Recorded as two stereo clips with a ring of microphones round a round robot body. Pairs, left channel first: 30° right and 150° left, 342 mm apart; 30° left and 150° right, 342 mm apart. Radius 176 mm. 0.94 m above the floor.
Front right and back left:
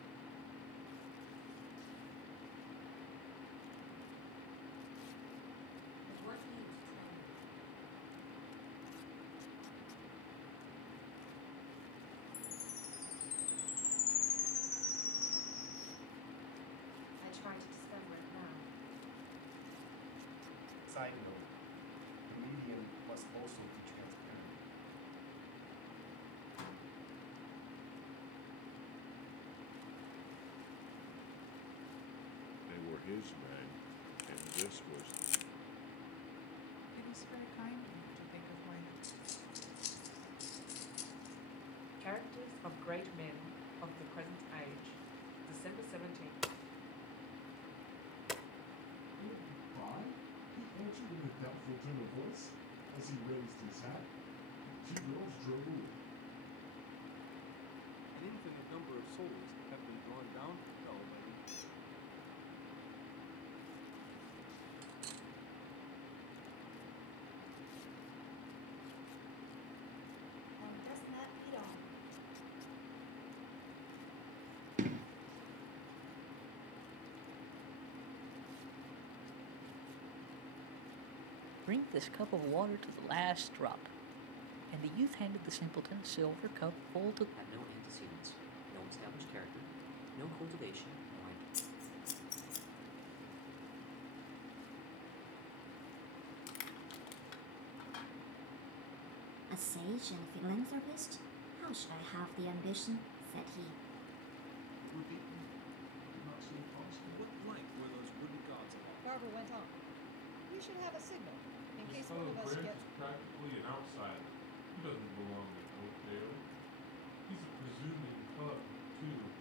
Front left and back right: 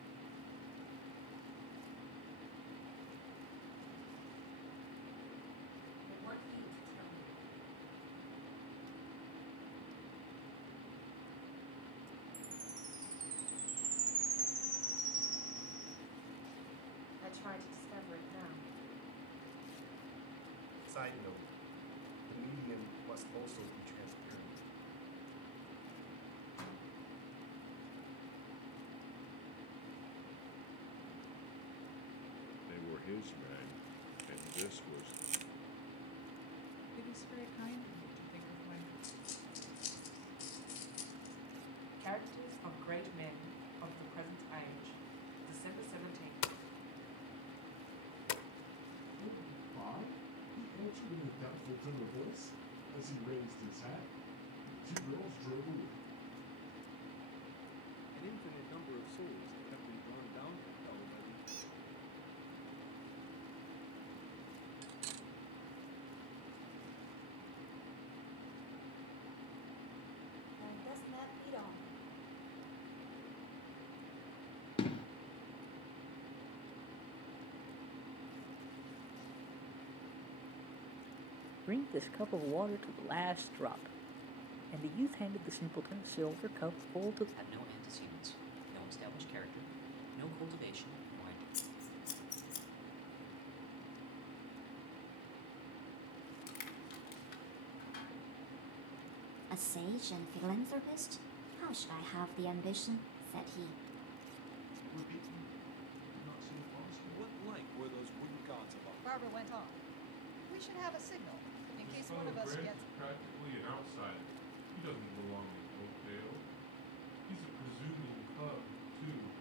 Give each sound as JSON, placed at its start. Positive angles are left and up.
{"t": 6.1, "sound": "a woman speaking", "azimuth_deg": -90, "distance_m": 7.5}
{"t": 12.3, "sound": "a chime", "azimuth_deg": -80, "distance_m": 2.5}
{"t": 17.2, "sound": "a woman speaking", "azimuth_deg": -65, "distance_m": 5.0}
{"t": 20.9, "sound": "a man speaking", "azimuth_deg": 170, "distance_m": 3.0}
{"t": 26.6, "sound": "a door slam", "azimuth_deg": -50, "distance_m": 7.0}
{"t": 32.7, "sound": "a man speaking", "azimuth_deg": 5, "distance_m": 0.6}
{"t": 34.2, "sound": "a camera shutter", "azimuth_deg": -80, "distance_m": 0.6}
{"t": 37.0, "sound": "a woman speaking", "azimuth_deg": -30, "distance_m": 2.0}
{"t": 39.0, "sound": "a dropped coin", "azimuth_deg": 5, "distance_m": 3.5}
{"t": 42.0, "sound": "a woman speaking", "azimuth_deg": -120, "distance_m": 4.5}
{"t": 46.4, "sound": "hammering", "azimuth_deg": 60, "distance_m": 1.0}
{"t": 49.2, "sound": "a man speaking", "azimuth_deg": -65, "distance_m": 8.0}
{"t": 55.0, "sound": "keys jangling", "azimuth_deg": -140, "distance_m": 0.8}
{"t": 58.1, "sound": "a man speaking", "azimuth_deg": -25, "distance_m": 1.0}
{"t": 61.5, "sound": "a squeak", "azimuth_deg": -100, "distance_m": 1.0}
{"t": 64.8, "sound": "cutlery clinking", "azimuth_deg": -155, "distance_m": 0.7}
{"t": 70.6, "sound": "a woman speaking", "azimuth_deg": 10, "distance_m": 6.0}
{"t": 74.8, "sound": "an explosion", "azimuth_deg": 95, "distance_m": 0.6}
{"t": 81.7, "sound": "a man speaking", "azimuth_deg": 125, "distance_m": 0.6}
{"t": 87.4, "sound": "a man speaking", "azimuth_deg": -125, "distance_m": 2.0}
{"t": 91.5, "sound": "scissors", "azimuth_deg": -20, "distance_m": 3.0}
{"t": 96.5, "sound": "crushing", "azimuth_deg": -35, "distance_m": 2.5}
{"t": 99.5, "sound": "a woman speaking", "azimuth_deg": -155, "distance_m": 1.3}
{"t": 104.8, "sound": "a man speaking", "azimuth_deg": -80, "distance_m": 9.0}
{"t": 107.1, "sound": "a man speaking", "azimuth_deg": -155, "distance_m": 1.7}
{"t": 109.0, "sound": "a woman speaking", "azimuth_deg": -140, "distance_m": 1.3}
{"t": 111.8, "sound": "a man speaking", "azimuth_deg": -105, "distance_m": 6.0}